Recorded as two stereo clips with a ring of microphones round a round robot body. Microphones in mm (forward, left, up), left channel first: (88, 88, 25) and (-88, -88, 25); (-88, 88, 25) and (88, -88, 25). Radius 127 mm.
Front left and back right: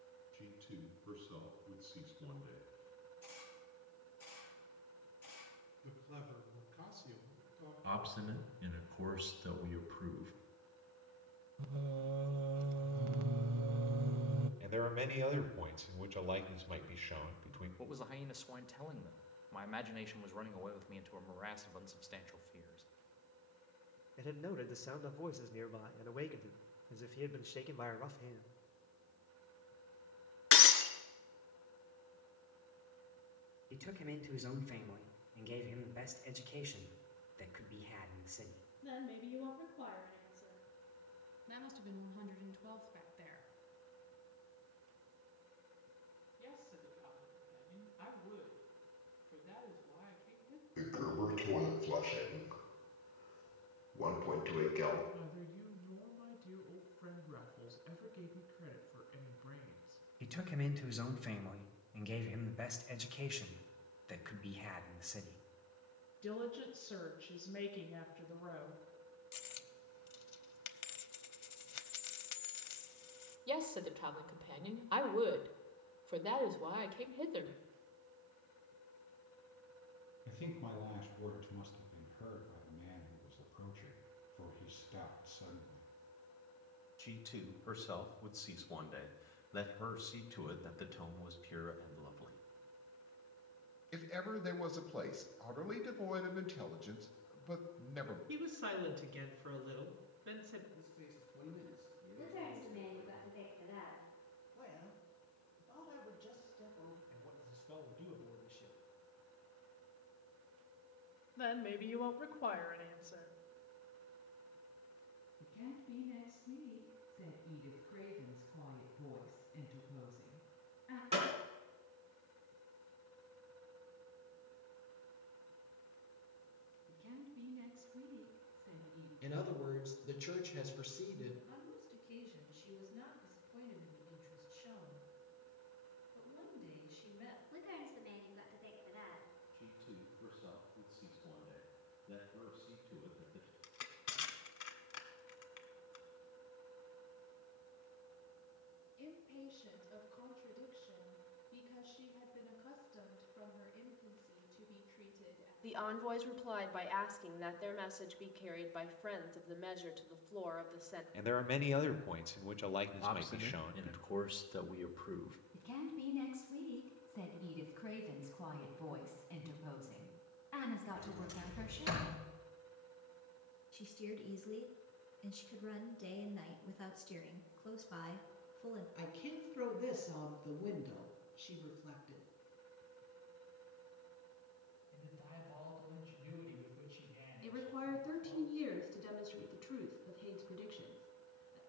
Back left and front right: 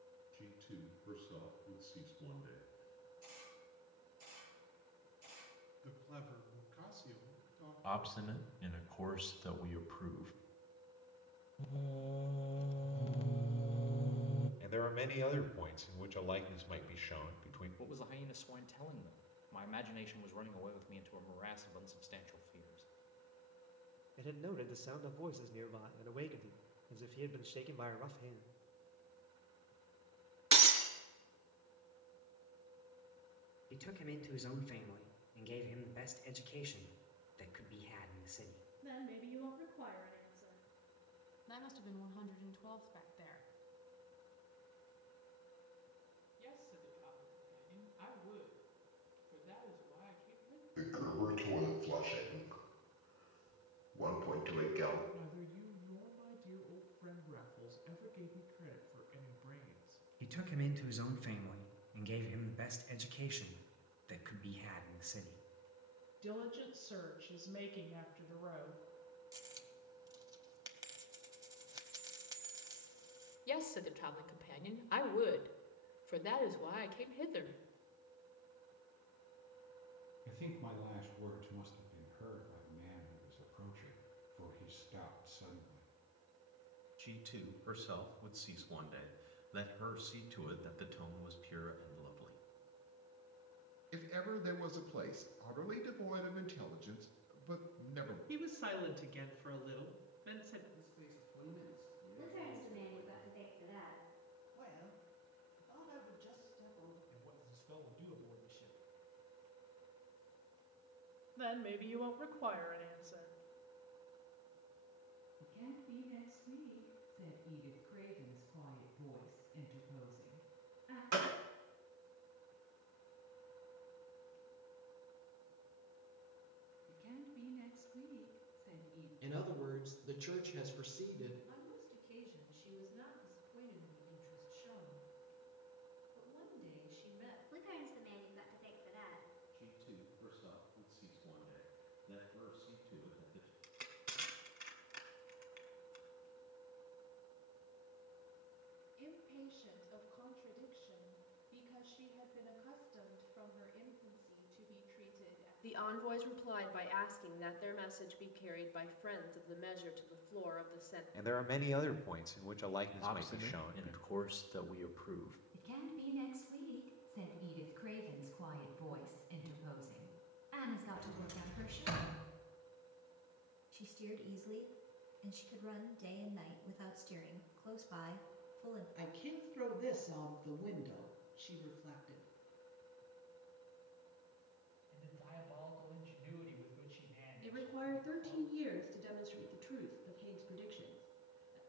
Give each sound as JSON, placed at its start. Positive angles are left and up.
{"t": 0.3, "sound": "a man speaking", "azimuth_deg": -100, "distance_m": 5.0}
{"t": 3.2, "sound": "a camera shutter", "azimuth_deg": -35, "distance_m": 8.0}
{"t": 5.8, "sound": "a man speaking", "azimuth_deg": -85, "distance_m": 3.5}
{"t": 7.8, "sound": "a man speaking", "azimuth_deg": -140, "distance_m": 1.9}
{"t": 11.6, "sound": "singing", "azimuth_deg": -155, "distance_m": 0.5}
{"t": 14.6, "sound": "a man speaking", "azimuth_deg": 180, "distance_m": 1.4}
{"t": 17.8, "sound": "a man speaking", "azimuth_deg": 135, "distance_m": 1.0}
{"t": 24.2, "sound": "a man speaking", "azimuth_deg": -15, "distance_m": 1.1}
{"t": 30.5, "sound": "breaking glass", "azimuth_deg": 25, "distance_m": 2.0}
{"t": 33.7, "sound": "a man speaking", "azimuth_deg": 165, "distance_m": 1.5}
{"t": 38.8, "sound": "a woman speaking", "azimuth_deg": 5, "distance_m": 5.0}
{"t": 41.5, "sound": "a woman speaking", "azimuth_deg": -160, "distance_m": 1.7}
{"t": 46.4, "sound": "a woman speaking", "azimuth_deg": -35, "distance_m": 7.0}
{"t": 50.8, "sound": "a toilet flushing", "azimuth_deg": 0, "distance_m": 5.0}
{"t": 55.1, "sound": "a woman speaking", "azimuth_deg": 10, "distance_m": 3.5}
{"t": 60.2, "sound": "a man speaking", "azimuth_deg": -45, "distance_m": 1.8}
{"t": 66.2, "sound": "a woman speaking", "azimuth_deg": -40, "distance_m": 4.5}
{"t": 69.3, "sound": "a dropped coin", "azimuth_deg": 30, "distance_m": 0.9}
{"t": 73.5, "sound": "a woman speaking", "azimuth_deg": 165, "distance_m": 1.2}
{"t": 80.2, "sound": "a man speaking", "azimuth_deg": 0, "distance_m": 8.5}
{"t": 87.0, "sound": "a man speaking", "azimuth_deg": -30, "distance_m": 2.0}
{"t": 93.9, "sound": "a man speaking", "azimuth_deg": -45, "distance_m": 1.7}
{"t": 98.3, "sound": "a woman speaking", "azimuth_deg": -95, "distance_m": 2.5}
{"t": 100.7, "sound": "a man speaking", "azimuth_deg": -60, "distance_m": 4.0}
{"t": 102.2, "sound": "a woman speaking", "azimuth_deg": -25, "distance_m": 8.5}
{"t": 104.5, "sound": "a woman speaking", "azimuth_deg": -30, "distance_m": 9.0}
{"t": 107.1, "sound": "a man speaking", "azimuth_deg": -40, "distance_m": 3.5}
{"t": 111.4, "sound": "a woman speaking", "azimuth_deg": 5, "distance_m": 1.7}
{"t": 115.4, "sound": "a woman speaking", "azimuth_deg": 0, "distance_m": 4.5}
{"t": 121.1, "sound": "a gunshot", "azimuth_deg": -70, "distance_m": 3.5}
{"t": 126.9, "sound": "a woman speaking", "azimuth_deg": -95, "distance_m": 2.0}
{"t": 129.2, "sound": "a woman speaking", "azimuth_deg": -10, "distance_m": 4.0}
{"t": 131.5, "sound": "a woman speaking", "azimuth_deg": -10, "distance_m": 6.5}
{"t": 137.5, "sound": "a woman speaking", "azimuth_deg": -85, "distance_m": 4.0}
{"t": 139.5, "sound": "a man speaking", "azimuth_deg": -60, "distance_m": 6.0}
{"t": 143.6, "sound": "crushing", "azimuth_deg": 10, "distance_m": 1.6}
{"t": 149.0, "sound": "a woman speaking", "azimuth_deg": -30, "distance_m": 5.0}
{"t": 155.6, "sound": "a woman speaking", "azimuth_deg": 140, "distance_m": 1.3}
{"t": 161.1, "sound": "a man speaking", "azimuth_deg": 75, "distance_m": 0.9}
{"t": 163.0, "sound": "a man speaking", "azimuth_deg": 80, "distance_m": 0.9}
{"t": 165.5, "sound": "a woman speaking", "azimuth_deg": -35, "distance_m": 2.5}
{"t": 170.9, "sound": "a sliding door", "azimuth_deg": -60, "distance_m": 7.0}
{"t": 173.7, "sound": "a woman speaking", "azimuth_deg": -40, "distance_m": 3.5}
{"t": 178.9, "sound": "a woman speaking", "azimuth_deg": 0, "distance_m": 5.5}
{"t": 184.9, "sound": "a man speaking", "azimuth_deg": -60, "distance_m": 7.0}
{"t": 187.4, "sound": "a woman speaking", "azimuth_deg": 0, "distance_m": 4.5}